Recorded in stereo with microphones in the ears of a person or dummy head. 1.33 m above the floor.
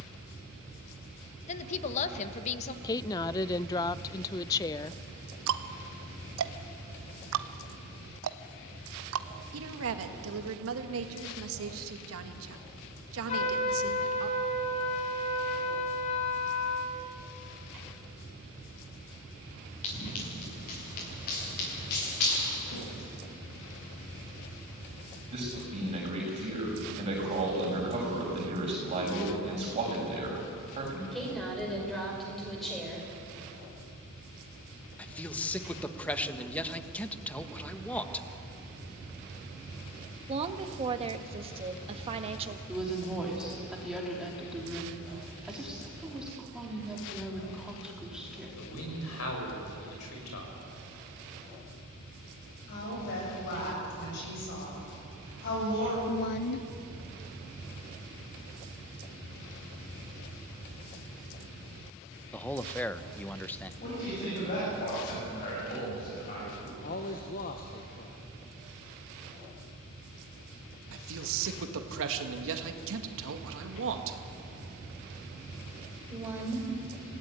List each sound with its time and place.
1.5 s a woman speaking: 40° left (ahead or behind), 1.3 m
2.8 s a woman speaking: 20° left (ahead or behind), 0.5 m
5.5 s ticking: 80° right, 0.9 m
9.5 s a woman speaking: 75° right (ahead or behind), 2 m
13.3 s a trumpet: 35° left (ahead or behind), 2 m
19.8 s running footsteps: 40° left (ahead or behind), 7 m; by 23.2 s 65° left (ahead or behind), 10.5 m
25.3 s a man speaking: 35° right (ahead or behind), 7 m
31.1 s a woman speaking: centre (ahead or behind), 5.5 m
35.0 s a man speaking: 5° left (ahead or behind), 1.3 m
40.3 s a woman speaking: 30° right (ahead or behind), 1.5 m
42.7 s a woman speaking: 5° right (ahead or behind), 3.5 m
48.6 s a man speaking: 90° left, 6 m
52.7 s a woman speaking: 60° left (ahead or behind), 8 m
56.1 s a woman speaking: 55° left (ahead or behind), 0.6 m
62.3 s a man speaking: 10° left (ahead or behind), 0.7 m
63.8 s a man speaking: 45° left (ahead or behind), 9 m
66.8 s a man speaking: 45° left (ahead or behind), 1.3 m
70.9 s a man speaking: 75° right (ahead or behind), 1.8 m
76.1 s a woman speaking: 15° right (ahead or behind), 6.5 m